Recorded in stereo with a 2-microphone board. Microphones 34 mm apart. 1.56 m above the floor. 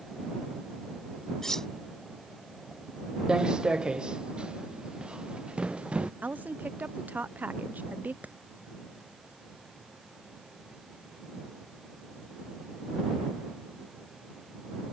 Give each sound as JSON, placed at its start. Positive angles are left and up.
{"t": 1.4, "sound": "cutlery clinking", "side_deg": 15}
{"t": 3.3, "sound": "footsteps", "side_deg": -25}
{"t": 6.2, "sound": "a woman speaking", "side_deg": -50}
{"t": 8.2, "sound": "a clap", "side_deg": -45}